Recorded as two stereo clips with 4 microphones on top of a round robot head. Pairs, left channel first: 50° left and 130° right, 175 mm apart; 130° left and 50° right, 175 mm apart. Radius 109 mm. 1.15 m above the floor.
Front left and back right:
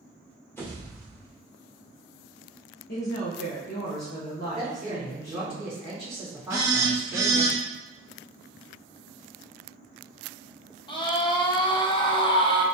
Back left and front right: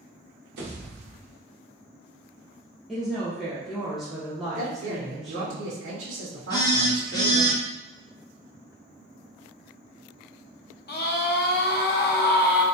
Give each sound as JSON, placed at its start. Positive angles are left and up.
{"t": 0.6, "sound": "a pop", "azimuth_deg": -30, "distance_m": 1.4}
{"t": 2.9, "sound": "a woman speaking", "azimuth_deg": 40, "distance_m": 1.1}
{"t": 4.5, "sound": "a man speaking", "azimuth_deg": -40, "distance_m": 1.8}
{"t": 6.5, "sound": "a phone buzzing", "azimuth_deg": 175, "distance_m": 0.6}
{"t": 10.9, "sound": "a scream", "azimuth_deg": 110, "distance_m": 0.8}